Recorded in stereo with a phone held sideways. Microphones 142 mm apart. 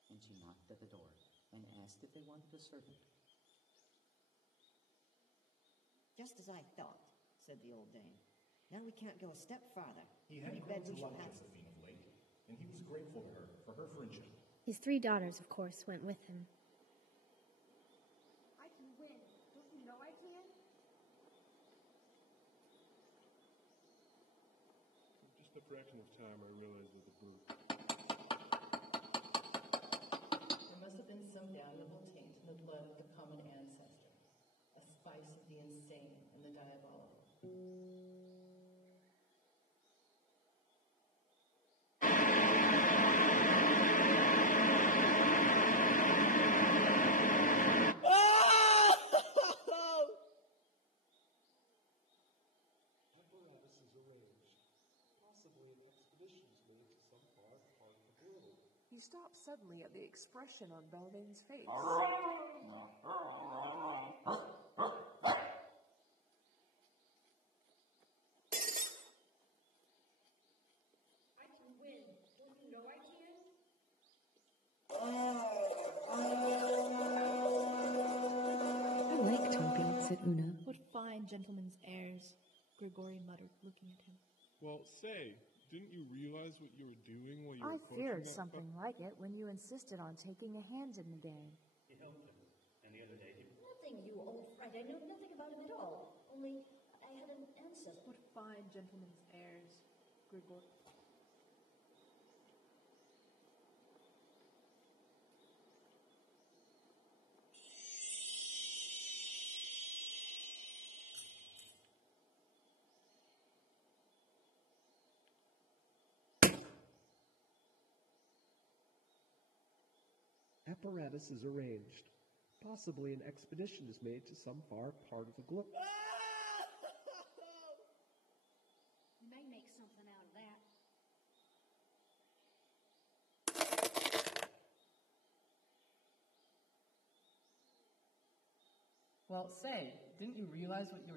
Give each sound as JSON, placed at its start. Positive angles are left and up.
{"t": 0.1, "sound": "a man speaking", "side_deg": -35, "distance_m": 2.5}
{"t": 6.2, "sound": "a man speaking", "side_deg": 55, "distance_m": 1.9}
{"t": 10.3, "sound": "a man speaking", "side_deg": 55, "distance_m": 7.5}
{"t": 14.7, "sound": "a woman speaking", "side_deg": -75, "distance_m": 0.5}
{"t": 18.6, "sound": "a woman speaking", "side_deg": 20, "distance_m": 3.0}
{"t": 25.2, "sound": "a man speaking", "side_deg": -60, "distance_m": 1.3}
{"t": 27.5, "sound": "hammering", "side_deg": 35, "distance_m": 2.5}
{"t": 30.7, "sound": "a woman speaking", "side_deg": 55, "distance_m": 7.5}
{"t": 37.4, "sound": "a guitar", "side_deg": 80, "distance_m": 3.0}
{"t": 42.0, "sound": "boiling", "side_deg": 70, "distance_m": 1.0}
{"t": 48.0, "sound": "crying", "side_deg": 50, "distance_m": 0.7}
{"t": 53.1, "sound": "a man speaking", "side_deg": -45, "distance_m": 5.5}
{"t": 58.9, "sound": "a woman speaking", "side_deg": -20, "distance_m": 1.4}
{"t": 61.7, "sound": "a dog barking", "side_deg": -30, "distance_m": 2.5}
{"t": 68.5, "sound": "breaking glass", "side_deg": -75, "distance_m": 4.0}
{"t": 71.4, "sound": "a woman speaking", "side_deg": -85, "distance_m": 6.0}
{"t": 74.9, "sound": "a blender", "side_deg": 45, "distance_m": 3.0}
{"t": 79.1, "sound": "a woman speaking", "side_deg": 80, "distance_m": 1.2}
{"t": 80.7, "sound": "a woman speaking", "side_deg": -55, "distance_m": 0.8}
{"t": 84.6, "sound": "a man speaking", "side_deg": 65, "distance_m": 0.6}
{"t": 87.6, "sound": "a woman speaking", "side_deg": -20, "distance_m": 0.8}
{"t": 91.9, "sound": "a man speaking", "side_deg": -80, "distance_m": 5.5}
{"t": 93.6, "sound": "a woman speaking", "side_deg": 55, "distance_m": 6.0}
{"t": 98.1, "sound": "a woman speaking", "side_deg": 20, "distance_m": 1.5}
{"t": 100.7, "sound": "tearing paper", "side_deg": 35, "distance_m": 6.5}
{"t": 107.5, "sound": "a chime", "side_deg": 55, "distance_m": 4.5}
{"t": 111.1, "sound": "keys jangling", "side_deg": -20, "distance_m": 7.0}
{"t": 116.4, "sound": "a door slam", "side_deg": -80, "distance_m": 0.7}
{"t": 120.7, "sound": "a man speaking", "side_deg": -80, "distance_m": 0.7}
{"t": 125.7, "sound": "crying", "side_deg": -65, "distance_m": 1.4}
{"t": 129.2, "sound": "a woman speaking", "side_deg": 85, "distance_m": 2.5}
{"t": 133.5, "sound": "crushing", "side_deg": 5, "distance_m": 0.6}
{"t": 139.3, "sound": "a man speaking", "side_deg": 25, "distance_m": 2.0}